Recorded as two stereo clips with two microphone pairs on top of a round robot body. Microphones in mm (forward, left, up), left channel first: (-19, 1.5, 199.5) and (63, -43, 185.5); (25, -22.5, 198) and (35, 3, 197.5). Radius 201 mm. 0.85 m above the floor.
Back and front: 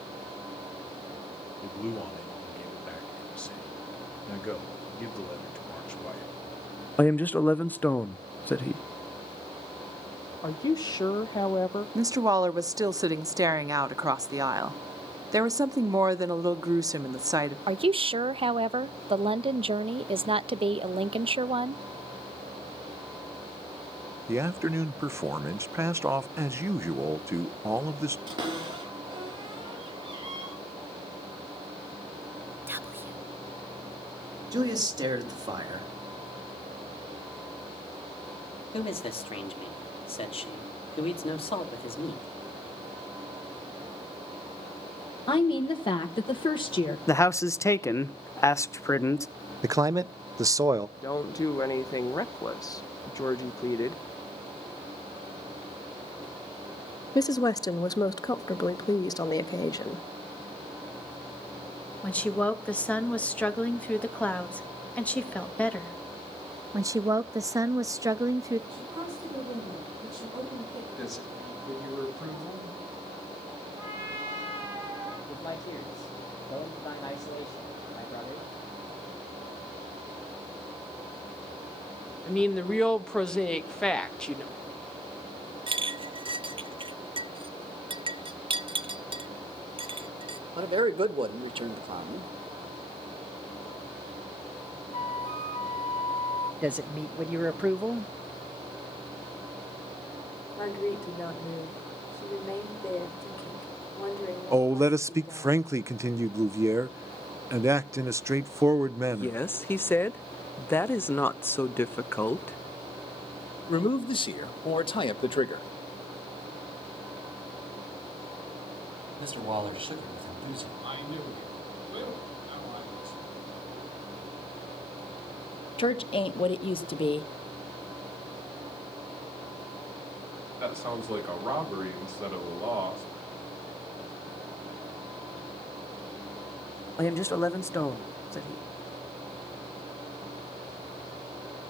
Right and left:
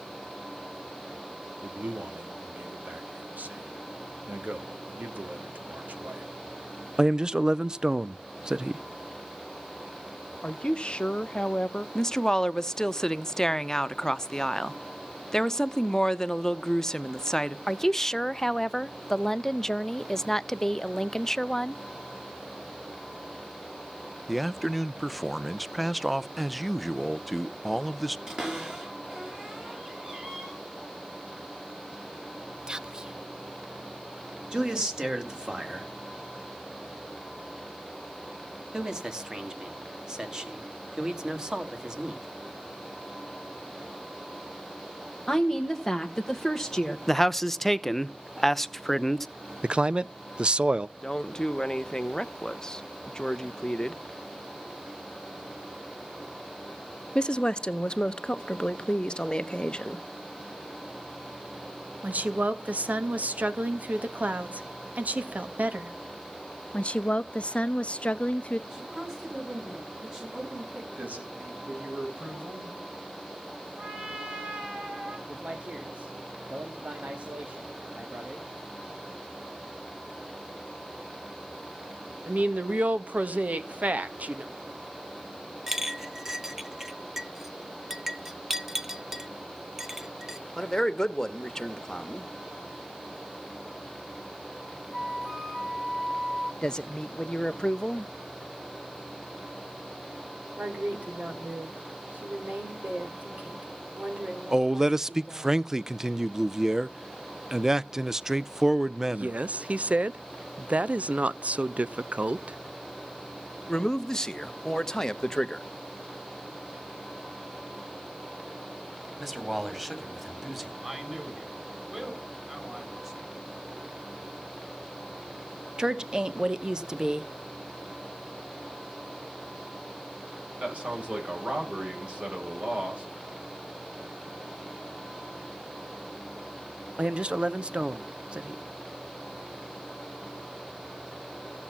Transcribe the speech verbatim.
He blew on it and gave it back to him, saying, "Now go, give the letter to Mark's wife." "I am just eleven stone," said he. "Are you sure, however?" Mister Waller was still sitting staring out across the aisle. There was something more than a little gruesome in the sight of... "Are you sure, however, the London journey is not to be a Lincolnshire one?" The afternoon performance passed off as usual to all of this... W. Julia stared at the fire. "Who is this strange man," said she, "who eats no salt with his meat?" "I mean the fact that the first year..." "The house is taken," asked Prudence. "The climate, the soil..." "Don't do anything reckless," Georgie pleaded. Missus Weston was most comfortably pleased on the occasion. When she woke, the sun was struggling through the clouds, and she felt better. When she woke, the sun was struggling through... She passed to the window, which she opened quickly. Does it give your approval? With my tears, go into thine isolation, my brother. I mean the real prosaic fact, you know. "What a very good one," returned the clown. "Does it meet with your approval?" Marguerite did not move. She remained there, thinking, wondering... "Oh, let us speak frankly," continued Louvière, "and act in a straightforward manner." "Yes," he said, "that is not so difficult." "Remove the sear, or tie up the trigger." Mister Waller shook it with enthusiasm. "I knew it. Well, now I listen." "Church ain't what it used to be." "That sounds like a robbery instead of a loss." "I am just eleven stone," said he.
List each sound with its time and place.
1.6 s a man speaking: 70° left, 2.0 m
7.0 s a man speaking: 80° left, 0.8 m
10.4 s a woman speaking: 160° right, 0.7 m
11.9 s a woman speaking: 45° right, 1.2 m
17.7 s a woman speaking: 35° right, 0.7 m
24.3 s a man speaking: 20° right, 0.7 m
28.3 s a cupboard door: 10° left, 7.5 m
32.7 s whispering: 20° left, 0.8 m
34.5 s a man speaking: 15° left, 3.5 m
38.7 s a man speaking: 135° left, 2.0 m
45.3 s a woman speaking: 175° left, 1.4 m
47.1 s a man speaking: 175° right, 0.9 m
49.6 s a man speaking: 20° left, 0.7 m
51.0 s a woman speaking: 165° right, 0.9 m
57.1 s a woman speaking: 160° right, 1.1 m
62.0 s a woman speaking: 75° left, 1.8 m
66.7 s a woman speaking: 70° right, 0.6 m
68.7 s a woman speaking: 15° left, 8.5 m
71.0 s a man speaking: 60° left, 6 m
73.8 s a trumpet: 35° left, 6.5 m
75.3 s a man speaking: 100° left, 2 m
82.3 s a woman speaking: 65° left, 1.6 m
85.7 s a clink: 5° right, 1.2 m
90.6 s a man speaking: 40° right, 1.4 m
94.9 s a flute: 145° left, 1.7 m
96.6 s a man speaking: 70° right, 0.8 m
100.6 s a woman speaking: 90° left, 3.5 m
104.5 s a man speaking: 5° left, 0.7 m
109.1 s a woman speaking: 80° left, 0.7 m
113.7 s a man speaking: straight behind, 0.9 m
119.2 s a man speaking: 10° right, 3.5 m
120.8 s a man speaking: straight ahead, 8.5 m
125.8 s a woman speaking: 130° left, 1.1 m
130.6 s a man speaking: 35° left, 6.5 m
137.0 s a man speaking: 90° left, 1.2 m